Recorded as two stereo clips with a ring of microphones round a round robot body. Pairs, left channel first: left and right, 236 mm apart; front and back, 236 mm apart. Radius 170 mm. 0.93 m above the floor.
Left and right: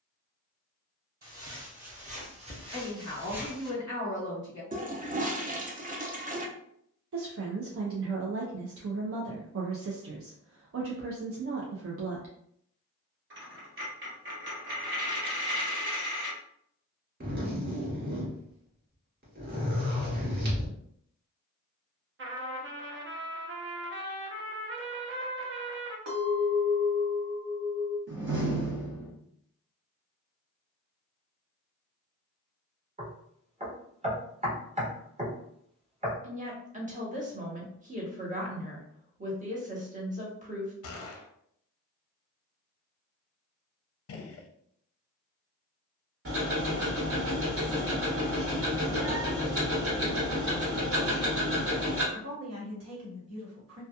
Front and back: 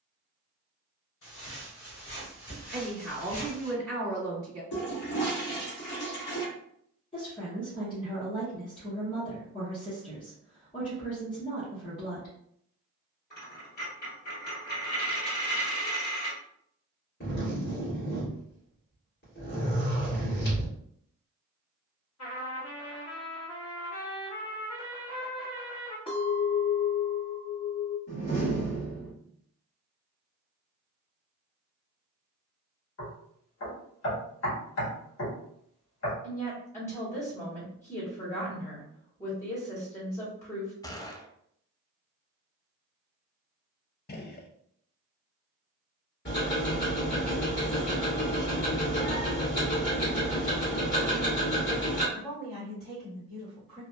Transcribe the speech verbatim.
Anyhow, I'll give you an hour alone together. His friends find in her a likeness to her mother or her sisters, or to persons not of her blood. And yet, until this moment, he had forgotten her, with the assistance of proof. If only I had taken the beautiful princess.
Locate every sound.
1.2 s footsteps: 45° right, 1.7 m; by 3.7 s 5° left, 0.9 m
2.7 s a woman speaking: 155° right, 1.3 m
4.7 s a toilet flushing: 30° right, 0.7 m
7.1 s a woman speaking: 70° right, 0.6 m
13.3 s a dropped coin: 60° right, 1.8 m
17.2 s a zipper: 55° right, 1.5 m
22.2 s a trumpet: 50° right, 0.7 m
26.1 s a clink: 75° right, 1.0 m
28.1 s a door slam: 50° right, 0.9 m
33.0 s knocking: 30° right, 1.3 m
36.2 s a woman speaking: 70° right, 0.9 m
40.8 s a gunshot: 75° left, 0.5 m
44.1 s a gunshot: 55° left, 0.5 m
46.2 s ticking: 60° right, 1.5 m
52.1 s a woman speaking: 90° right, 1.2 m